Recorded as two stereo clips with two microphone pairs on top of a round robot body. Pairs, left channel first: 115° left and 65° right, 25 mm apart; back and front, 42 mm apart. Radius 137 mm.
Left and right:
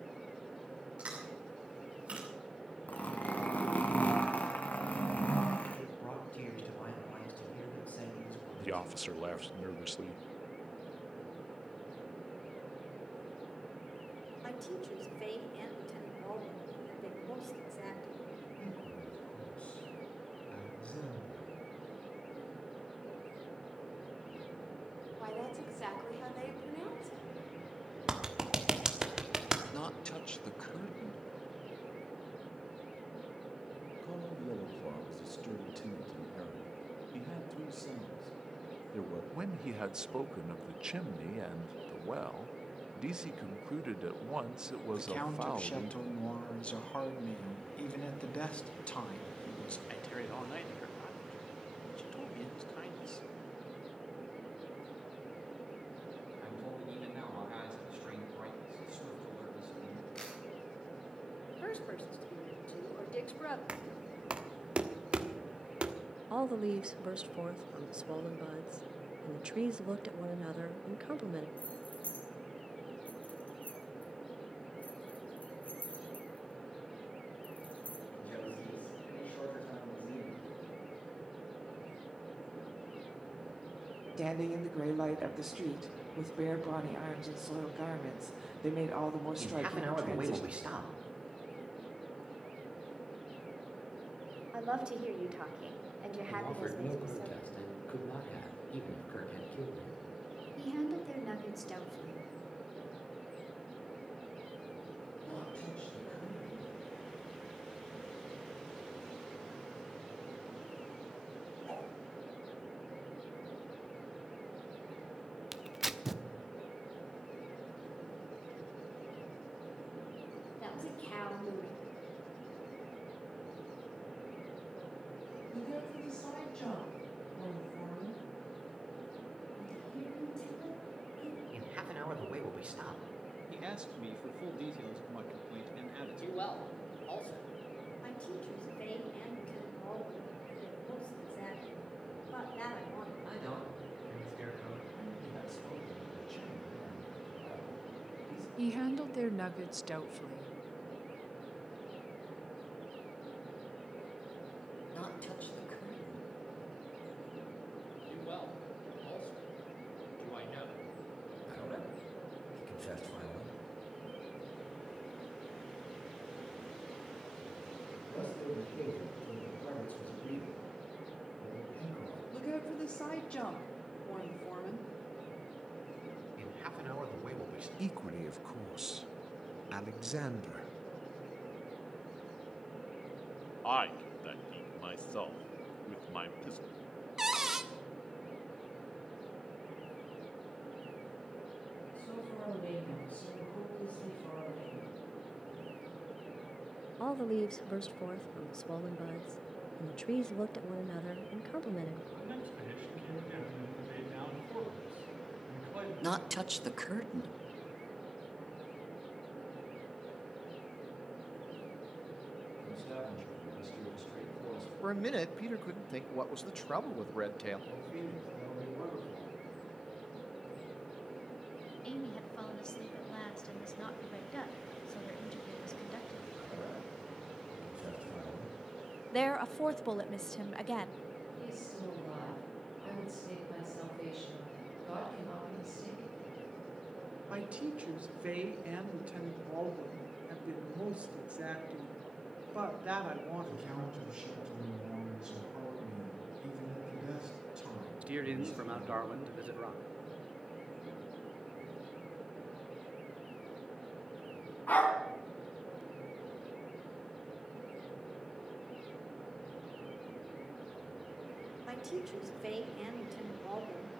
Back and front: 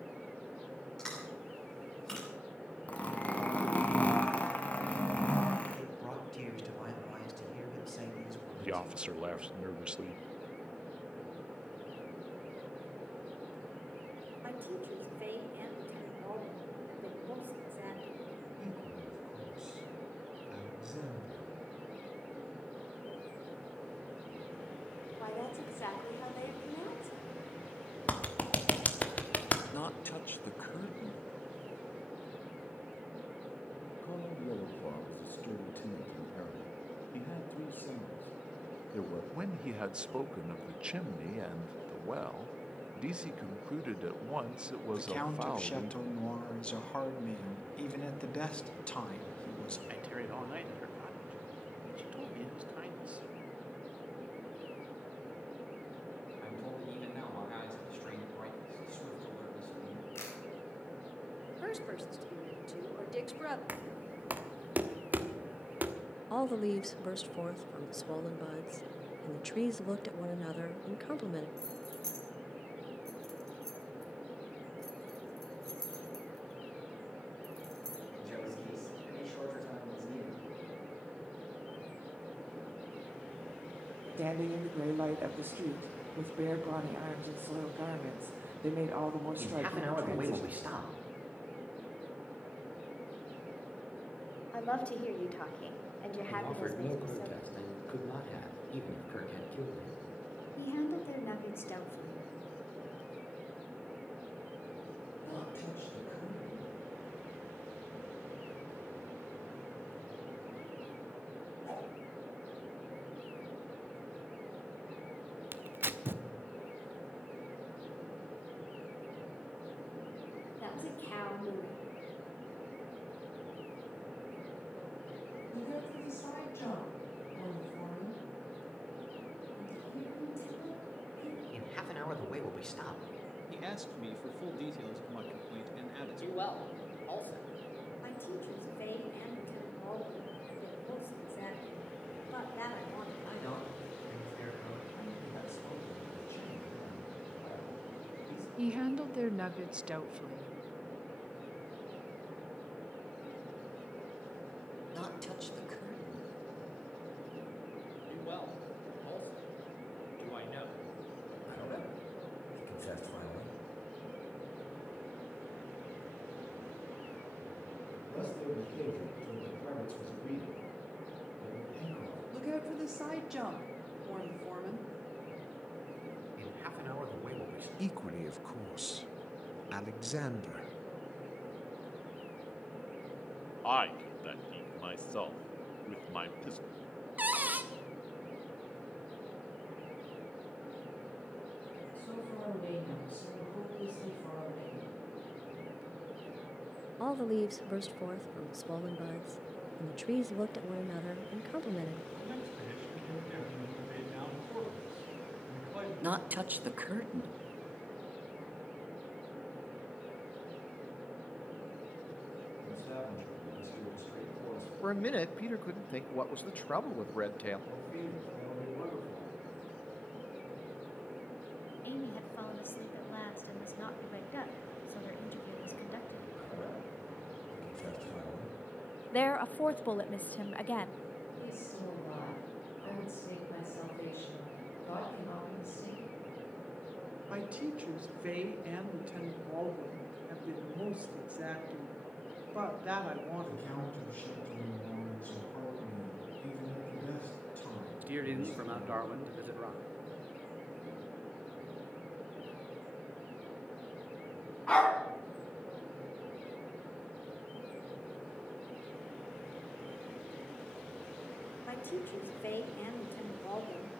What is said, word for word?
brought tears to my eyes to hear him say these words. The officer laughed nervously. My teachers, Faye and Lieutenant Baldwin, have been most exacting. Equally, of course. Alexander. Why, that's exactly how they pronounce it. Not touch the curtain. Colonel Yellowclaw was a sturdy tenant in Erin. He had three sons. There were. When he had spoken of the chimney and the well, Deasy concluded at once it was the a Count foul. The Count of Chateau Noir is a hard man, even at the best of time. He was. I tarried all night at her cottage. She told me it was kindness. I'm told even now our eyes have strained brightness, swift alertness of the end. First persons to be written to are Dick's brother. All the leaves burst forth from the swollen buds, and the trees looked at one another and complimented. Standing in the gray light of the street, with bare brawny arms and soiled garments, they made all the more striking. Half an hour away when we stop. I love to hear you talking, and your happiness makes me so protest and could not have, even if Kirk had killed him. He handled their nuggets doubtfully. Not touch the curtain. That was a cow moving. Look out for the side jump, Colonel Foreman. In half an hour, the way will we stop? He asked me for full details of my complaint and attitude. You well, also. My teachers, Faye and Lieutenant Baldwin, did most exactly. But that I wanted. I know. He handled their nuggets doubtfully. Not touch the curtain. Do well. Also, do I know? However, he confessed finally. Thus they were hated when the pirates was breathing. Look out for the side jump, warned the foreman. In half an hour, the way will be equally, of course. Alexander. I did that deed myself with my pistol. So far away now, so hopelessly far away. All the leaves burst forth from the swollen buds, and the trees looked at one another and complimented. Not touch the curtain. For a minute, Peter couldn't think what was the trouble with Redtail. Amy had fallen asleep at last and was not waked up, so their interview was conducted. There, a fourth bullet missed him again. He's still alive. I would stake my salvation. God cannot be mistaken. My teachers, Faye and Lieutenant Baldwin, have been most exacting. But that I want. The Count of Chateau Noir is a hard man, even at the best time. Steered in from Mount Darwin to visit Rock. My teachers, Faye and Lieutenant Baldwin,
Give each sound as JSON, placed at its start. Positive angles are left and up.
{"t": 1.0, "sound": "chewing", "azimuth_deg": -105, "distance_m": 6.0}
{"t": 2.9, "sound": "a zipper", "azimuth_deg": 125, "distance_m": 2.0}
{"t": 5.8, "sound": "a man speaking", "azimuth_deg": 95, "distance_m": 4.0}
{"t": 8.6, "sound": "a man speaking", "azimuth_deg": 10, "distance_m": 0.7}
{"t": 14.4, "sound": "a woman speaking", "azimuth_deg": 30, "distance_m": 2.5}
{"t": 18.6, "sound": "a man speaking", "azimuth_deg": 80, "distance_m": 5.5}
{"t": 25.2, "sound": "a woman speaking", "azimuth_deg": -165, "distance_m": 2.5}
{"t": 28.1, "sound": "a clap", "azimuth_deg": -130, "distance_m": 1.7}
{"t": 29.7, "sound": "a woman speaking", "azimuth_deg": 155, "distance_m": 0.9}
{"t": 34.0, "sound": "a man speaking", "azimuth_deg": -165, "distance_m": 1.4}
{"t": 39.3, "sound": "a man speaking", "azimuth_deg": -35, "distance_m": 0.7}
{"t": 44.9, "sound": "a man speaking", "azimuth_deg": 115, "distance_m": 1.5}
{"t": 49.9, "sound": "a man speaking", "azimuth_deg": 50, "distance_m": 1.6}
{"t": 56.4, "sound": "a man speaking", "azimuth_deg": -115, "distance_m": 6.0}
{"t": 60.1, "sound": "a camera shutter", "azimuth_deg": 175, "distance_m": 3.5}
{"t": 61.6, "sound": "a woman speaking", "azimuth_deg": 80, "distance_m": 1.7}
{"t": 63.7, "sound": "knocking", "azimuth_deg": -35, "distance_m": 1.5}
{"t": 66.3, "sound": "a woman speaking", "azimuth_deg": -95, "distance_m": 0.7}
{"t": 71.6, "sound": "keys jangling", "azimuth_deg": 95, "distance_m": 2.5}
{"t": 78.1, "sound": "a man speaking", "azimuth_deg": 95, "distance_m": 6.5}
{"t": 84.2, "sound": "a woman speaking", "azimuth_deg": 0, "distance_m": 1.5}
{"t": 89.4, "sound": "a man speaking", "azimuth_deg": -35, "distance_m": 1.8}
{"t": 94.5, "sound": "a woman speaking", "azimuth_deg": -115, "distance_m": 2.0}
{"t": 96.3, "sound": "a man speaking", "azimuth_deg": 125, "distance_m": 3.0}
{"t": 100.6, "sound": "a woman speaking", "azimuth_deg": -160, "distance_m": 2.0}
{"t": 105.2, "sound": "a woman speaking", "azimuth_deg": 155, "distance_m": 5.0}
{"t": 111.7, "sound": "a whoosh", "azimuth_deg": 170, "distance_m": 9.5}
{"t": 115.5, "sound": "tearing paper", "azimuth_deg": 5, "distance_m": 1.0}
{"t": 120.6, "sound": "a woman speaking", "azimuth_deg": 140, "distance_m": 2.5}
{"t": 125.5, "sound": "a woman speaking", "azimuth_deg": 170, "distance_m": 6.0}
{"t": 129.6, "sound": "a woman speaking", "azimuth_deg": 175, "distance_m": 5.5}
{"t": 131.5, "sound": "a man speaking", "azimuth_deg": -105, "distance_m": 2.5}
{"t": 133.5, "sound": "a man speaking", "azimuth_deg": -70, "distance_m": 1.0}
{"t": 136.2, "sound": "a man speaking", "azimuth_deg": 135, "distance_m": 2.5}
{"t": 138.0, "sound": "a woman speaking", "azimuth_deg": 150, "distance_m": 3.5}
{"t": 143.2, "sound": "a man speaking", "azimuth_deg": -135, "distance_m": 6.5}
{"t": 144.9, "sound": "a man speaking", "azimuth_deg": -165, "distance_m": 4.0}
{"t": 148.6, "sound": "a woman speaking", "azimuth_deg": 5, "distance_m": 0.7}
{"t": 154.9, "sound": "a woman speaking", "azimuth_deg": 95, "distance_m": 3.0}
{"t": 158.1, "sound": "a man speaking", "azimuth_deg": 135, "distance_m": 3.0}
{"t": 161.5, "sound": "a man speaking", "azimuth_deg": -170, "distance_m": 3.0}
{"t": 168.1, "sound": "a man speaking", "azimuth_deg": 120, "distance_m": 7.5}
{"t": 172.3, "sound": "a woman speaking", "azimuth_deg": 75, "distance_m": 1.6}
{"t": 176.4, "sound": "a man speaking", "azimuth_deg": -35, "distance_m": 3.0}
{"t": 177.8, "sound": "a man speaking", "azimuth_deg": -50, "distance_m": 0.6}
{"t": 183.6, "sound": "a man speaking", "azimuth_deg": 120, "distance_m": 0.7}
{"t": 187.2, "sound": "a cupboard door", "azimuth_deg": -5, "distance_m": 1.5}
{"t": 191.9, "sound": "a woman speaking", "azimuth_deg": 135, "distance_m": 8.5}
{"t": 197.0, "sound": "a woman speaking", "azimuth_deg": 70, "distance_m": 0.6}
{"t": 202.1, "sound": "a man speaking", "azimuth_deg": -65, "distance_m": 5.0}
{"t": 206.0, "sound": "a woman speaking", "azimuth_deg": 10, "distance_m": 1.2}
{"t": 212.6, "sound": "a man speaking", "azimuth_deg": -170, "distance_m": 7.0}
{"t": 214.8, "sound": "a man speaking", "azimuth_deg": 170, "distance_m": 0.7}
{"t": 217.7, "sound": "a man speaking", "azimuth_deg": -135, "distance_m": 7.0}
{"t": 221.8, "sound": "a woman speaking", "azimuth_deg": 165, "distance_m": 1.7}
{"t": 226.4, "sound": "a man speaking", "azimuth_deg": -105, "distance_m": 3.0}
{"t": 229.1, "sound": "a woman speaking", "azimuth_deg": 175, "distance_m": 0.6}
{"t": 231.4, "sound": "a woman speaking", "azimuth_deg": -160, "distance_m": 3.5}
{"t": 237.3, "sound": "a woman speaking", "azimuth_deg": -50, "distance_m": 2.5}
{"t": 243.4, "sound": "a man speaking", "azimuth_deg": -135, "distance_m": 10.0}
{"t": 248.0, "sound": "a man speaking", "azimuth_deg": -40, "distance_m": 1.5}
{"t": 254.7, "sound": "a dog barking", "azimuth_deg": 115, "distance_m": 3.0}
{"t": 261.7, "sound": "a woman speaking", "azimuth_deg": -145, "distance_m": 1.9}